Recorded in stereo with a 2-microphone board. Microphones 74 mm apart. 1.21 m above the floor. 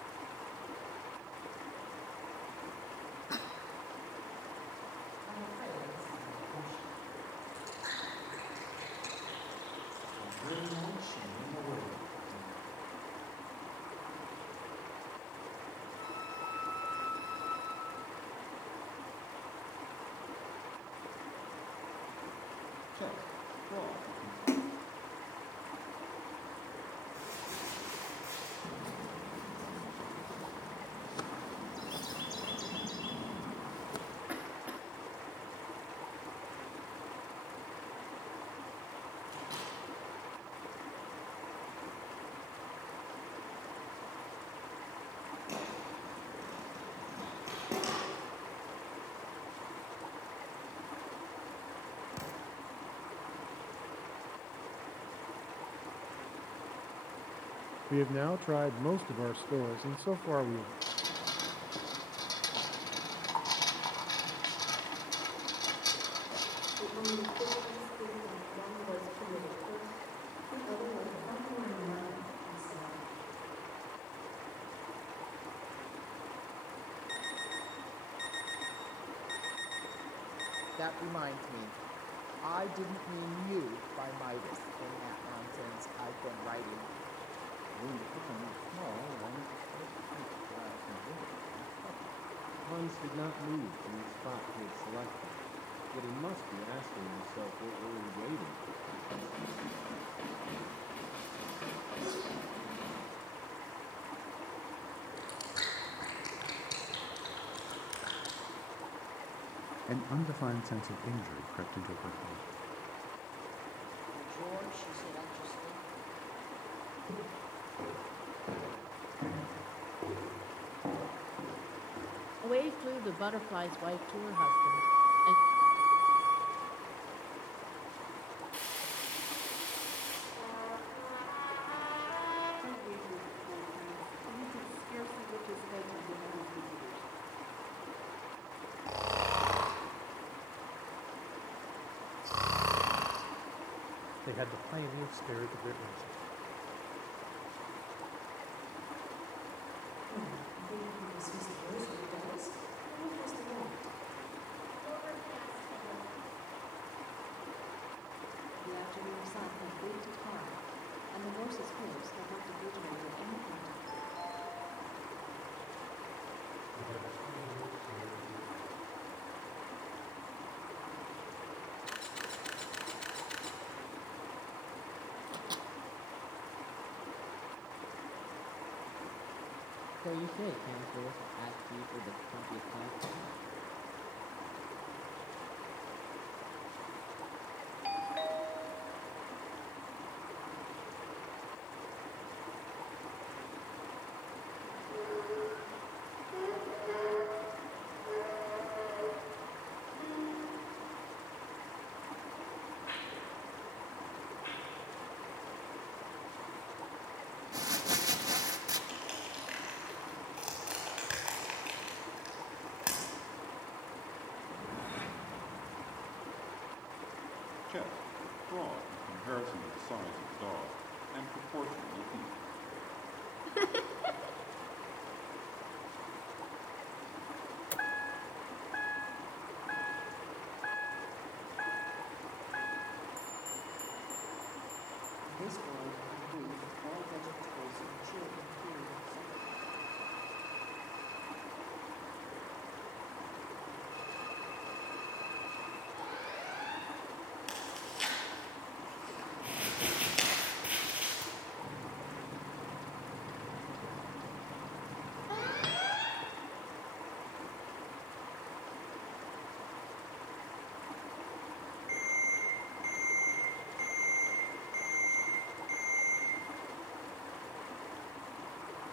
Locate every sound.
3.3 s a cough: 45° left (ahead or behind), 1.7 m
5.2 s a man speaking: 40° right (ahead or behind), 8 m
7.4 s chewing: 50° right (ahead or behind), 10 m
10.2 s a man speaking: 65° left (ahead or behind), 4 m
16.0 s a flute: 80° left, 4 m
22.9 s a man speaking: 70° left (ahead or behind), 2 m
24.5 s a splash: 35° left (ahead or behind), 0.6 m
27.1 s crumpling: 40° right (ahead or behind), 9 m
28.6 s a bird: 70° left (ahead or behind), 1.8 m
34.3 s a cough: 20° right (ahead or behind), 3 m
39.2 s a microwave: 60° right (ahead or behind), 7.5 m
45.5 s a thud: 45° right (ahead or behind), 7.5 m
52.1 s an explosion: 45° right (ahead or behind), 1.4 m
57.9 s a man speaking: 20° right (ahead or behind), 0.5 m
60.8 s dripping: 60° left (ahead or behind), 1.1 m
66.8 s a woman speaking: 50° left (ahead or behind), 5 m
71.1 s a woman speaking: 75° left (ahead or behind), 6.5 m
77.1 s an alarm: 15° right (ahead or behind), 3 m
80.8 s a woman speaking: 50° right (ahead or behind), 1.0 m
87.7 s a man speaking: 35° right (ahead or behind), 1.2 m
92.7 s a man speaking: 40° right (ahead or behind), 1.2 m
98.8 s dishes clattering: 20° left (ahead or behind), 4 m
102.0 s a sneeze: 70° right (ahead or behind), 2 m
105.2 s chewing: 65° left (ahead or behind), 4 m
109.9 s a man speaking: 40° left (ahead or behind), 0.7 m
114.1 s a man speaking: 15° left (ahead or behind), 2.5 m
117.1 s footsteps: 65° right (ahead or behind), 8 m; by 122.2 s 80° right, 9 m
122.4 s a woman speaking: 15° right (ahead or behind), 0.9 m
124.3 s a flute: 35° right (ahead or behind), 1.1 m
128.5 s frying: 20° left (ahead or behind), 8 m
130.3 s a trumpet: 75° left (ahead or behind), 2.5 m
132.6 s a woman speaking: 20° right (ahead or behind), 2.5 m
138.9 s snoring: 50° right (ahead or behind), 2 m
144.3 s a man speaking: 45° right (ahead or behind), 0.7 m
150.1 s a woman speaking: 40° left (ahead or behind), 6 m
154.8 s a woman speaking: 10° left (ahead or behind), 7 m
158.6 s a woman speaking: 70° left (ahead or behind), 3 m
163.9 s a doorbell: 70° left (ahead or behind), 5 m
166.7 s a man speaking: 45° right (ahead or behind), 7 m
171.9 s a camera shutter: 10° left (ahead or behind), 2.5 m
175.3 s a microwave: 75° right (ahead or behind), 0.7 m
180.0 s a man speaking: 70° left (ahead or behind), 1.1 m
183.0 s a microwave: 85° left, 3.5 m
187.8 s a doorbell: 20° right (ahead or behind), 1.3 m
194.6 s a squeak: 10° right (ahead or behind), 2.5 m
200.0 s a guitar: 75° left (ahead or behind), 4 m
202.9 s a whoosh: 35° left (ahead or behind), 6 m
207.5 s crumpling: 55° right (ahead or behind), 1.3 m
208.9 s crushing: 15° right (ahead or behind), 6 m
214.4 s a whoosh: 30° left (ahead or behind), 1.9 m
217.7 s a man speaking: 10° right (ahead or behind), 2 m
223.5 s laughter: 30° left (ahead or behind), 1.1 m
227.7 s a chime: 25° left (ahead or behind), 0.5 m
233.2 s a bell: 50° left (ahead or behind), 2.5 m
235.2 s a woman speaking: 50° right (ahead or behind), 2.5 m
239.3 s typing on a keyboard: 75° left (ahead or behind), 8.5 m
245.9 s an alarm: 70° right (ahead or behind), 9 m
247.5 s chewing: 5° left (ahead or behind), 5.5 m
249.4 s crumpling: 20° right (ahead or behind), 4.5 m
251.6 s a microwave: 80° right, 1.1 m
255.3 s an alarm: 60° left (ahead or behind), 3.5 m
261.9 s an alarm: 55° right (ahead or behind), 6 m